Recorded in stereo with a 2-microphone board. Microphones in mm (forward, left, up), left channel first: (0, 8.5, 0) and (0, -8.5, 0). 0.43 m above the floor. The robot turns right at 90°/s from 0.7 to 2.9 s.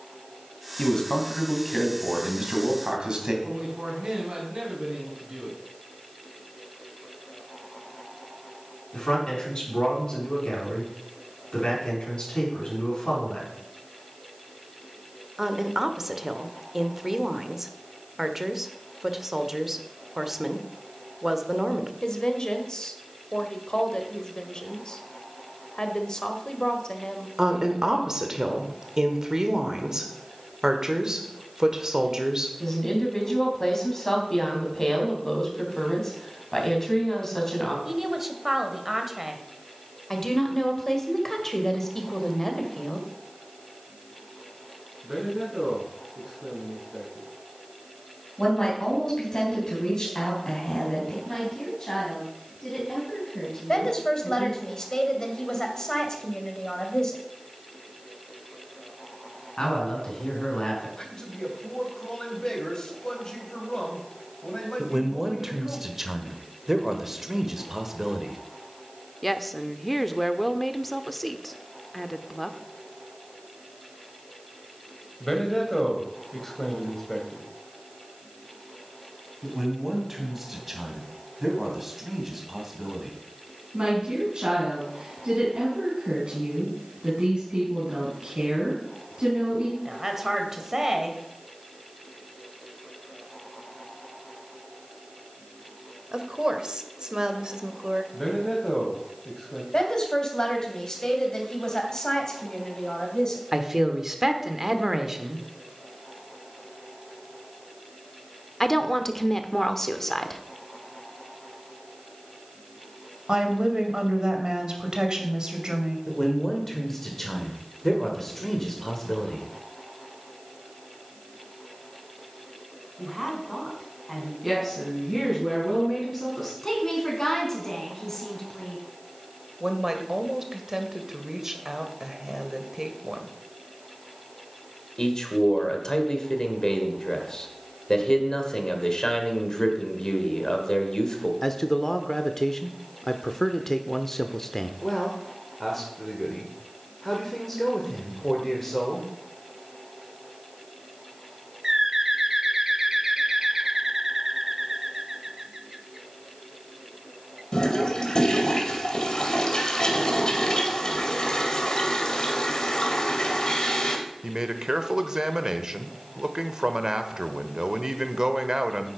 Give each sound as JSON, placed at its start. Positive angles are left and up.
{"t": 0.8, "sound": "a man speaking", "azimuth_deg": 90, "distance_m": 3.0}
{"t": 3.4, "sound": "a man speaking", "side_deg": -65, "distance_m": 4.0}
{"t": 8.9, "sound": "a man speaking", "side_deg": 70, "distance_m": 4.5}
{"t": 15.4, "sound": "a woman speaking", "side_deg": -20, "distance_m": 1.0}
{"t": 22.0, "sound": "a woman speaking", "side_deg": 60, "distance_m": 1.5}
{"t": 27.4, "sound": "a woman speaking", "side_deg": -40, "distance_m": 1.4}
{"t": 32.6, "sound": "a woman speaking", "side_deg": 25, "distance_m": 3.5}
{"t": 37.9, "sound": "a woman speaking", "side_deg": -15, "distance_m": 1.6}
{"t": 40.1, "sound": "a woman speaking", "side_deg": 25, "distance_m": 2.0}
{"t": 45.0, "sound": "a man speaking", "side_deg": -25, "distance_m": 4.0}
{"t": 48.4, "sound": "a woman speaking", "side_deg": 40, "distance_m": 3.5}
{"t": 51.2, "sound": "a woman speaking", "side_deg": 45, "distance_m": 3.5}
{"t": 53.7, "sound": "a woman speaking", "side_deg": 45, "distance_m": 2.5}
{"t": 59.6, "sound": "a man speaking", "side_deg": 70, "distance_m": 5.0}
{"t": 61.0, "sound": "a man speaking", "side_deg": 50, "distance_m": 3.0}
{"t": 64.8, "sound": "a man speaking", "side_deg": -20, "distance_m": 1.2}
{"t": 69.2, "sound": "a woman speaking", "side_deg": 10, "distance_m": 0.8}
{"t": 75.2, "sound": "a man speaking", "side_deg": 15, "distance_m": 2.5}
{"t": 79.4, "sound": "a man speaking", "side_deg": -15, "distance_m": 2.5}
{"t": 83.7, "sound": "a woman speaking", "side_deg": -70, "distance_m": 3.5}
{"t": 89.8, "sound": "a woman speaking", "side_deg": -30, "distance_m": 2.5}
{"t": 96.1, "sound": "a woman speaking", "side_deg": -55, "distance_m": 1.4}
{"t": 98.1, "sound": "a man speaking", "side_deg": 15, "distance_m": 2.0}
{"t": 99.7, "sound": "a woman speaking", "side_deg": 45, "distance_m": 2.5}
{"t": 103.5, "sound": "a man speaking", "side_deg": -25, "distance_m": 1.3}
{"t": 108.6, "sound": "a woman speaking", "side_deg": 25, "distance_m": 1.0}
{"t": 113.3, "sound": "a woman speaking", "side_deg": -55, "distance_m": 2.0}
{"t": 116.1, "sound": "a man speaking", "side_deg": 20, "distance_m": 1.6}
{"t": 123.0, "sound": "a woman speaking", "side_deg": 10, "distance_m": 4.0}
{"t": 124.4, "sound": "a woman speaking", "side_deg": 0, "distance_m": 4.0}
{"t": 126.6, "sound": "a woman speaking", "side_deg": 35, "distance_m": 4.0}
{"t": 129.6, "sound": "a woman speaking", "side_deg": -30, "distance_m": 1.6}
{"t": 135.0, "sound": "a man speaking", "side_deg": 50, "distance_m": 1.9}
{"t": 141.4, "sound": "a man speaking", "side_deg": 30, "distance_m": 0.8}
{"t": 144.8, "sound": "a man speaking", "side_deg": 15, "distance_m": 1.7}
{"t": 151.6, "sound": "a bird", "side_deg": -35, "distance_m": 0.5}
{"t": 157.5, "sound": "a toilet flushing", "side_deg": 60, "distance_m": 2.0}
{"t": 164.2, "sound": "a man speaking", "side_deg": -45, "distance_m": 1.1}